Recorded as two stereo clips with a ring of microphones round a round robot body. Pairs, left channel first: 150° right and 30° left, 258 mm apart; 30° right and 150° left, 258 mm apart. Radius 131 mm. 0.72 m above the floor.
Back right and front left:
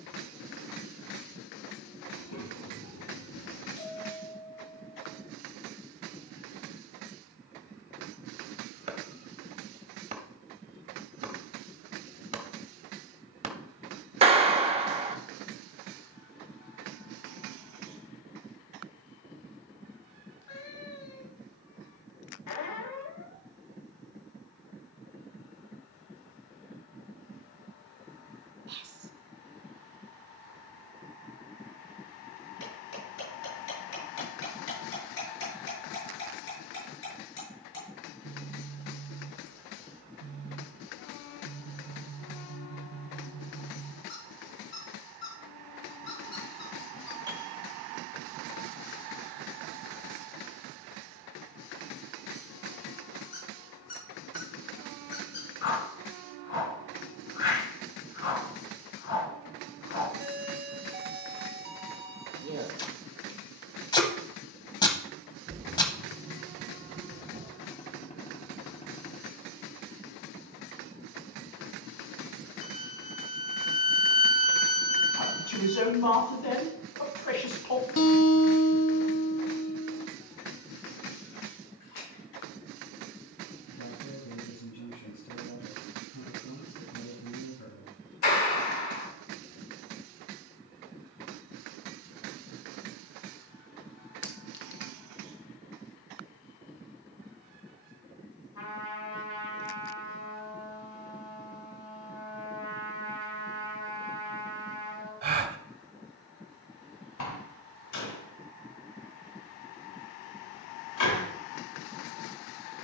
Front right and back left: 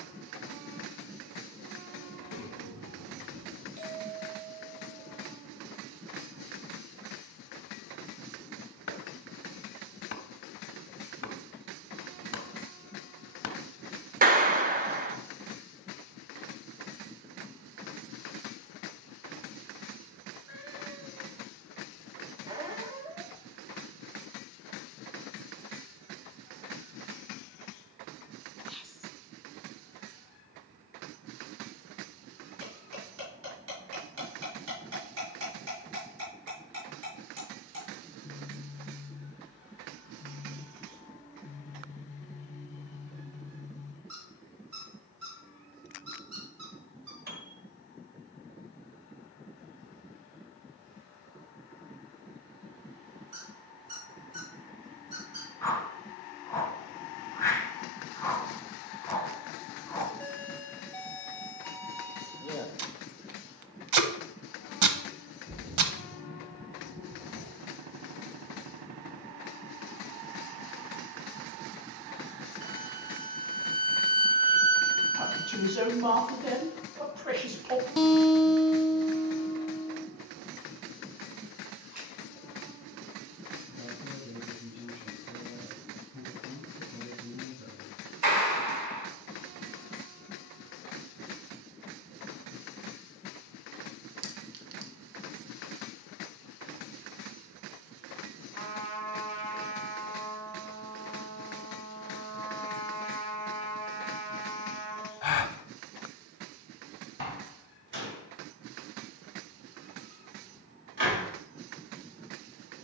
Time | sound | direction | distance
2.1 | a child speaking | straight behind | 3.5 m
3.8 | a bell | 175° right | 6 m
8.9 | chopping | 20° right | 1.2 m
14.2 | a clap | 95° left | 1.0 m
20.4 | a cat meowing | 135° right | 3 m
22.5 | a squeak | 135° right | 1.0 m
28.7 | whispering | 60° left | 0.7 m
32.6 | cutlery clinking | 175° right | 6 m
38.2 | a phone buzzing | 30° left | 0.7 m
44.1 | a squeak | 175° right | 4 m
47.3 | a piano | 100° left | 2 m
53.3 | a squeak | straight behind | 4.5 m
55.6 | a whoosh | 110° right | 1.2 m
60.2 | a doorbell | 50° left | 1.3 m
62.8 | tape being pulled | 135° left | 1.0 m
65.5 | a splash | 90° left | 1.4 m
67.6 | a gunshot | 145° left | 1.2 m
72.6 | a violin | 165° right | 1.7 m
75.2 | a woman speaking | 140° right | 5 m
78.0 | a guitar | 120° right | 0.7 m
81.8 | a splash | 150° right | 6 m
83.7 | a man speaking | 145° right | 6 m
88.2 | a clap | 175° left | 5 m
94.2 | a clink | 160° left | 1.3 m
98.5 | a trumpet | 175° left | 5 m
105.2 | a gasp | 25° right | 0.9 m
107.2 | a door slam | 165° right | 3 m